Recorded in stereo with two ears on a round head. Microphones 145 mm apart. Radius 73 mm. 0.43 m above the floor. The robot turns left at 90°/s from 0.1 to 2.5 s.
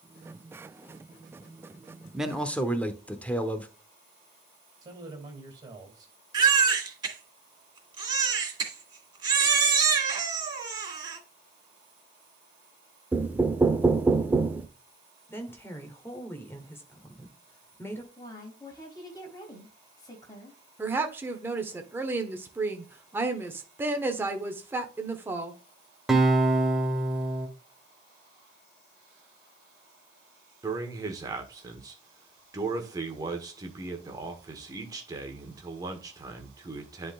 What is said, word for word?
Men also relate the tale of settle it among yourselves. Then Terry, wholly in his element, made a... Why, what have you to get ready? Said Clara. Perhaps you have noticed that early in the spring I am as thin as I was fat in the fall. During his absence, Dorothy was to be at the office each day until lunchtime to attend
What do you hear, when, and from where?
2.1 s a man speaking: 5° right (ahead or behind), 0.9 m; by 3.7 s 10° left (ahead or behind), 0.9 m
4.8 s a man speaking: 20° right (ahead or behind), 3 m
6.3 s a baby crying: 25° right (ahead or behind), 2.5 m
13.1 s knocking: 10° right (ahead or behind), 0.6 m
15.3 s a woman speaking: 15° left (ahead or behind), 1.6 m
18.2 s a woman speaking: 20° left (ahead or behind), 3 m
20.8 s a woman speaking: 10° right (ahead or behind), 1.1 m
26.1 s a guitar: centre (ahead or behind), 1.4 m
30.6 s a man speaking: 20° right (ahead or behind), 1.5 m